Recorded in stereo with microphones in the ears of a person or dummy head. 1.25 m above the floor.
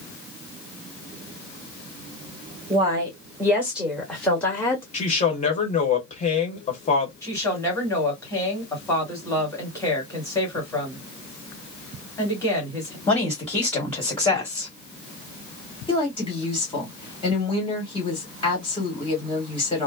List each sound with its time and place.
2.7 s a woman speaking: 25° right (ahead or behind), 1.6 m; by 4.8 s 10° left (ahead or behind), 1.7 m
4.9 s a woman speaking: 35° left (ahead or behind), 1.4 m
7.2 s a woman speaking: 15° left (ahead or behind), 1.9 m
13.1 s a woman speaking: 20° left (ahead or behind), 1.7 m
15.9 s a woman speaking: 25° left (ahead or behind), 1.8 m